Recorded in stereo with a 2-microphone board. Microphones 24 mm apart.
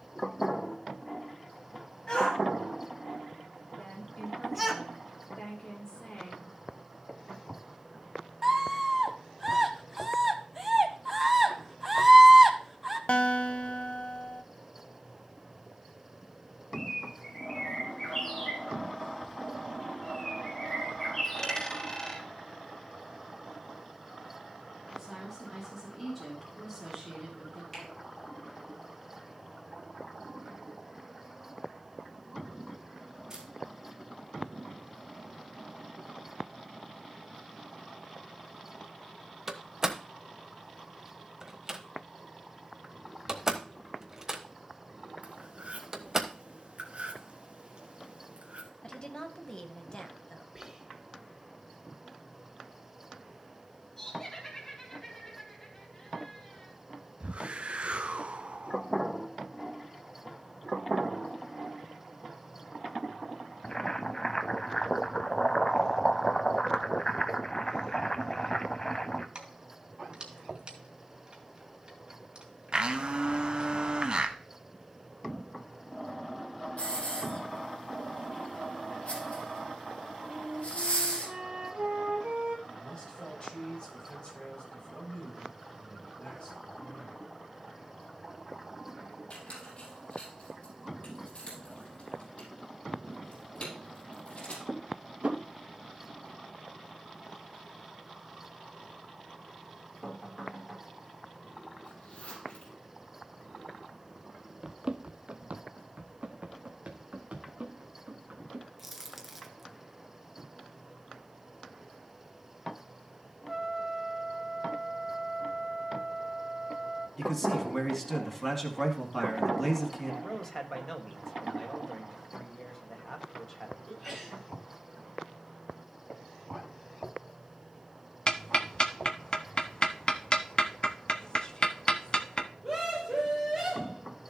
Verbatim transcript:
Then in person, they can say, Osiris and Isis of Egypt were associated with the But he did not believe in a death, though. He could see from where he stood the flash of rifle fire and the blaze of cannon. Rose had by no means been idle during the three years and a half which had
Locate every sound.
2.1 s a shout: 40° left (ahead or behind), 1.8 m; by 4.7 s 10° right (ahead or behind), 1.3 m
3.7 s a woman speaking: 35° left (ahead or behind), 4.5 m
8.4 s a scream: 5° right (ahead or behind), 1.6 m
13.1 s a guitar: 55° left (ahead or behind), 0.7 m
16.7 s a bird: 25° left (ahead or behind), 4.5 m
21.2 s a dropped coin: 25° left (ahead or behind), 3.5 m
24.9 s a woman speaking: 5° left (ahead or behind), 2.5 m
27.7 s a finger snap: 15° left (ahead or behind), 8 m
33.3 s a camera shutter: 25° right (ahead or behind), 4 m
39.5 s a door slam: 20° right (ahead or behind), 1.1 m
45.2 s cutlery clinking: 65° right (ahead or behind), 1.9 m
48.8 s a woman speaking: 40° left (ahead or behind), 1.4 m
50.5 s whispering: 15° right (ahead or behind), 1.1 m
54.0 s laughter: 20° left (ahead or behind), 2 m
57.2 s a whoosh: 60° right (ahead or behind), 0.8 m
63.6 s boiling: 25° left (ahead or behind), 0.7 m
69.3 s keys jangling: 40° right (ahead or behind), 2.5 m
72.7 s a blender: 40° right (ahead or behind), 0.9 m
76.8 s a hiss: 65° left (ahead or behind), 4.5 m
80.3 s a flute: 55° right (ahead or behind), 2.0 m
82.7 s a man speaking: 40° left (ahead or behind), 6.5 m
89.3 s a squeak: 55° left (ahead or behind), 5 m
94.7 s dishes clattering: 70° right (ahead or behind), 2.5 m
100.0 s knocking: 5° left (ahead or behind), 4.5 m
101.8 s a zipper: 65° left (ahead or behind), 3.5 m
104.6 s running footsteps: 20° right (ahead or behind), 0.6 m; by 108.7 s 60° right (ahead or behind), 3 m
108.8 s a crack: 10° right (ahead or behind), 1.5 m
113.5 s a trumpet: 10° right (ahead or behind), 0.8 m
117.2 s a man speaking: 10° left (ahead or behind), 2.5 m
120.2 s a man speaking: 20° left (ahead or behind), 1.5 m
123.9 s a sneeze: 5° left (ahead or behind), 7 m
128.3 s ticking: 40° left (ahead or behind), 0.8 m
132.6 s a scream: 5° left (ahead or behind), 4.5 m